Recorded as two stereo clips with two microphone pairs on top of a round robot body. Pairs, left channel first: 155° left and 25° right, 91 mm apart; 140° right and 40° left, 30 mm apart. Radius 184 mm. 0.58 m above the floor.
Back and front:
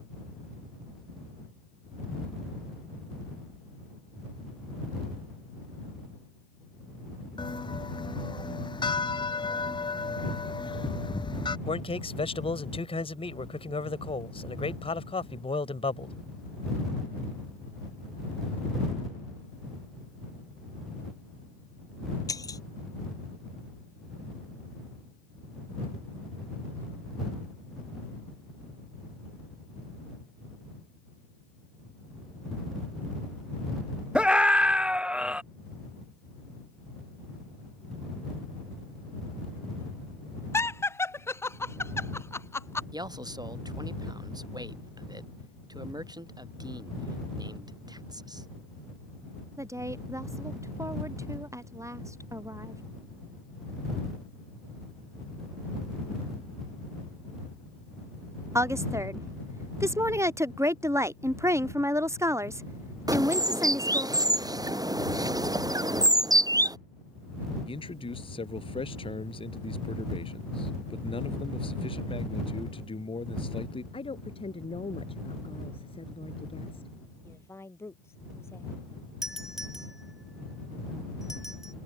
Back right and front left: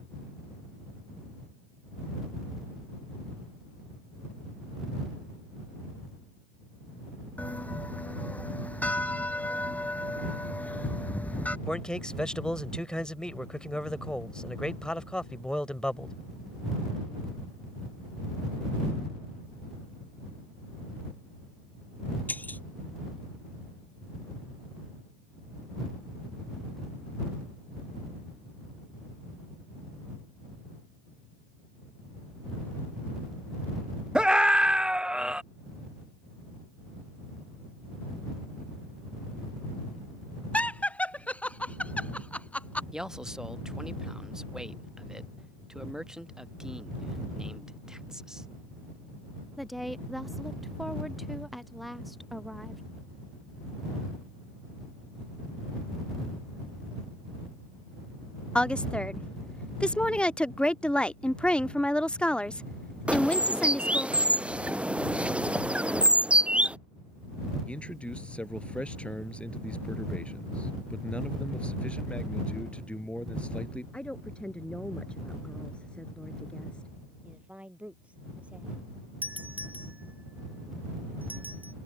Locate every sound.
7.4 s a bell: 170° right
11.7 s a man speaking: 160° left
22.3 s breaking glass: 155° right
34.1 s a scream: 35° left
40.5 s laughter: 150° right
42.9 s a man speaking: 20° right
49.6 s a woman speaking: 45° right
58.5 s a woman speaking: 85° right
63.1 s a bird: 5° left
67.7 s a man speaking: 175° left
73.9 s a woman speaking: 170° left
77.2 s a woman speaking: 90° left
79.2 s a doorbell: 60° left